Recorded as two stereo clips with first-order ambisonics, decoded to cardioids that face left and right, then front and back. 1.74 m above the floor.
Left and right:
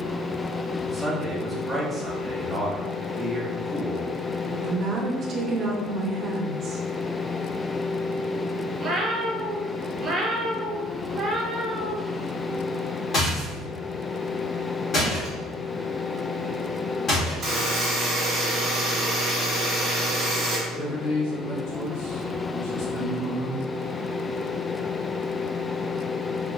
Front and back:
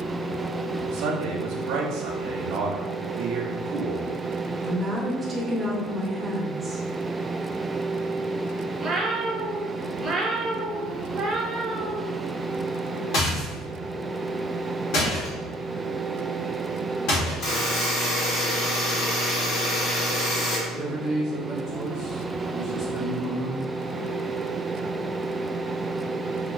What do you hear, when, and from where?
0.9 s a man speaking: 175° right, 0.9 m
4.5 s a woman speaking: 115° right, 0.6 m
8.8 s a cat meowing: 130° right, 1.0 m
13.1 s a rattle: 30° left, 1.6 m
17.4 s a buzzer: 20° right, 1.7 m
20.7 s a man speaking: 75° left, 1.7 m